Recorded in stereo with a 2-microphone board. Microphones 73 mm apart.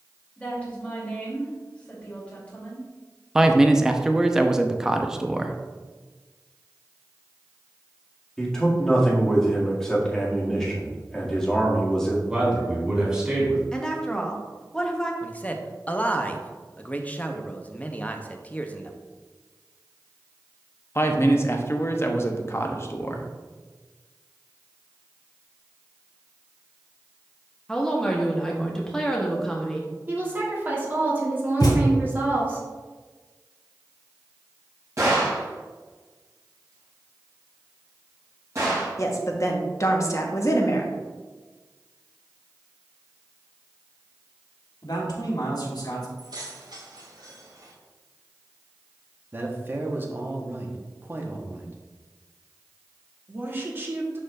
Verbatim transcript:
"That is my name," said the old gentleman. Five minutes afterwards, I was at the cottage door. He took nothing with him except ammunition, and his army was in. Gladly we would have stayed with him. And after all, what have I... When he said, "Alive!" a great shout arose, and many eyes had tears in them. Five minutes afterwards, I was at the cottage door. How long are you and I going to play our little comedy? We will sacrifice all to his long-trained resolves. Yes, but then Darmstadt was in America. About twenty miles from Scottsdale. That affair was all right, quite all right. Why should she have...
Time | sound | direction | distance
0.4 | a woman speaking | 15° left (ahead or behind) | 3 m
3.4 | a man speaking | 10° right (ahead or behind) | 0.5 m
8.4 | a man speaking | 5° left (ahead or behind) | 1.9 m
12.3 | a man speaking | 10° right (ahead or behind) | 3 m
13.7 | a woman speaking | 10° left (ahead or behind) | 0.9 m
15.2 | a man speaking | 20° left (ahead or behind) | 0.6 m
20.9 | a man speaking | 35° left (ahead or behind) | 0.8 m
27.7 | a woman speaking | 5° left (ahead or behind) | 1.0 m
30.1 | a woman speaking | 25° right (ahead or behind) | 1.8 m
31.6 | a thud | 60° left (ahead or behind) | 1.9 m
35.0 | a gunshot | 40° right (ahead or behind) | 3 m
39.0 | a woman speaking | 45° left (ahead or behind) | 1.0 m
44.8 | a man speaking | 70° left (ahead or behind) | 2 m
46.2 | keys jangling | 75° right (ahead or behind) | 2.5 m
49.3 | a man speaking | 30° right (ahead or behind) | 1.1 m
53.3 | a woman speaking | 30° right (ahead or behind) | 1.3 m